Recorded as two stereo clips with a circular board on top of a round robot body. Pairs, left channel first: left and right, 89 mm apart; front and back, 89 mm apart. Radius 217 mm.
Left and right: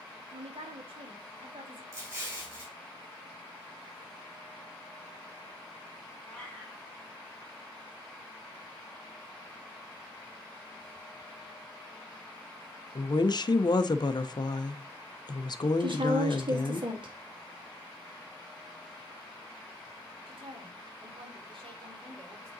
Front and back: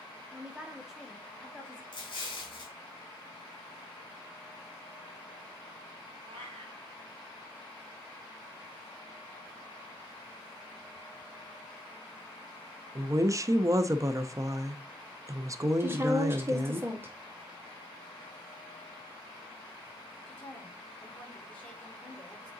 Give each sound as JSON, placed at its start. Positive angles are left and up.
{"t": 0.3, "sound": "a woman speaking", "azimuth_deg": -110, "distance_m": 1.4}
{"t": 1.9, "sound": "an explosion", "azimuth_deg": -35, "distance_m": 3.5}
{"t": 6.2, "sound": "a cat meowing", "azimuth_deg": 165, "distance_m": 2.0}
{"t": 12.9, "sound": "a woman speaking", "azimuth_deg": 125, "distance_m": 0.8}
{"t": 15.8, "sound": "a woman speaking", "azimuth_deg": -115, "distance_m": 2.0}
{"t": 20.3, "sound": "a woman speaking", "azimuth_deg": -70, "distance_m": 4.5}